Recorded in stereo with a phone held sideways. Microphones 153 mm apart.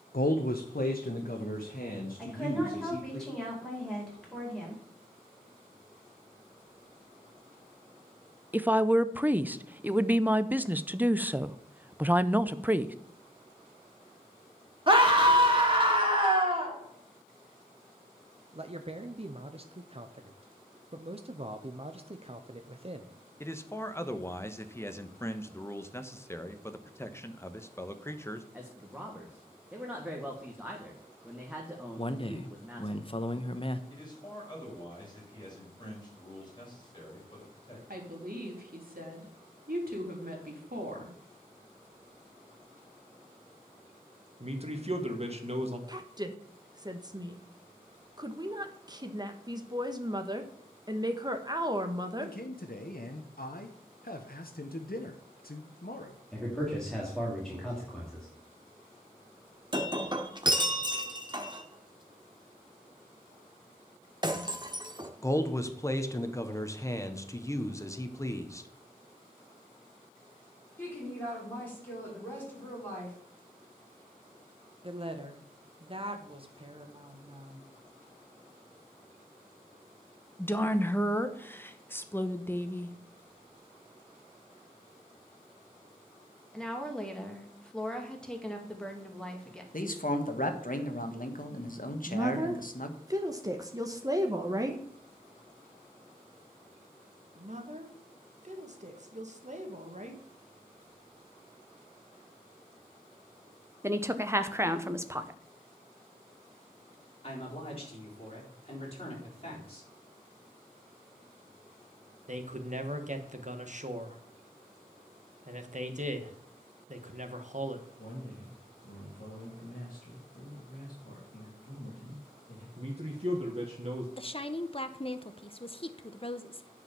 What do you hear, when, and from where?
0.1 s a man speaking: 80° left, 0.8 m; by 3.2 s 55° left (ahead or behind), 2.5 m
2.2 s a woman speaking: 5° left (ahead or behind), 5.5 m
8.5 s a woman speaking: 10° right (ahead or behind), 0.5 m
14.9 s a scream: 35° right (ahead or behind), 3 m
18.5 s a man speaking: 40° right (ahead or behind), 0.7 m
23.4 s a man speaking: 15° left (ahead or behind), 0.9 m
28.5 s a man speaking: 10° right (ahead or behind), 1.5 m
32.0 s a man speaking: 35° left (ahead or behind), 0.9 m
33.9 s a man speaking: 30° left (ahead or behind), 5 m
37.9 s a woman speaking: 75° right (ahead or behind), 3 m
44.4 s a man speaking: 45° right (ahead or behind), 1.6 m
45.9 s a woman speaking: 25° right (ahead or behind), 1.2 m
52.2 s a man speaking: 80° left, 0.9 m
56.3 s a man speaking: 5° left (ahead or behind), 2.5 m
59.7 s breaking glass: 30° right (ahead or behind), 1.1 m
65.2 s a man speaking: 20° left (ahead or behind), 1.1 m
70.8 s a woman speaking: 15° left (ahead or behind), 5.5 m
74.8 s a woman speaking: 35° right (ahead or behind), 1.4 m
80.4 s a woman speaking: 15° left (ahead or behind), 1.0 m
86.5 s a woman speaking: 5° left (ahead or behind), 1.9 m
89.7 s a man speaking: 65° left (ahead or behind), 1.4 m
92.1 s a woman speaking: 25° right (ahead or behind), 0.9 m
97.3 s a woman speaking: 50° right (ahead or behind), 1.7 m
103.8 s a woman speaking: 15° right (ahead or behind), 0.9 m
107.2 s a man speaking: 40° left (ahead or behind), 4 m
112.3 s a man speaking: 55° right (ahead or behind), 1.2 m
118.0 s a man speaking: 65° left (ahead or behind), 2.5 m
122.8 s a man speaking: 40° right (ahead or behind), 1.2 m
124.2 s a woman speaking: 35° left (ahead or behind), 0.7 m